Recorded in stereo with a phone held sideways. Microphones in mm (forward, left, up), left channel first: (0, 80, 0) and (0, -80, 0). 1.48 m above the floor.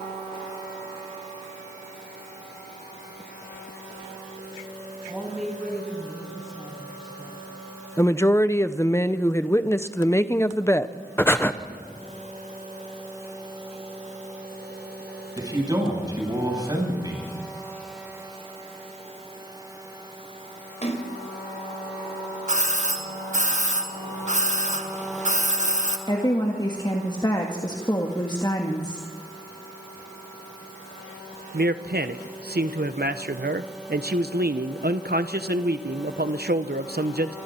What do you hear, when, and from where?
5.1 s a woman speaking: 5° left (ahead or behind), 9.5 m
8.0 s a woman speaking: 15° left (ahead or behind), 0.8 m
11.2 s breathing: 15° left (ahead or behind), 1.0 m
15.4 s a man speaking: 25° right (ahead or behind), 9.5 m
20.8 s a splash: 45° left (ahead or behind), 2.5 m
22.5 s a doorbell: 50° right (ahead or behind), 1.5 m
26.1 s a woman speaking: 25° left (ahead or behind), 2 m
31.5 s a man speaking: 75° right (ahead or behind), 1.0 m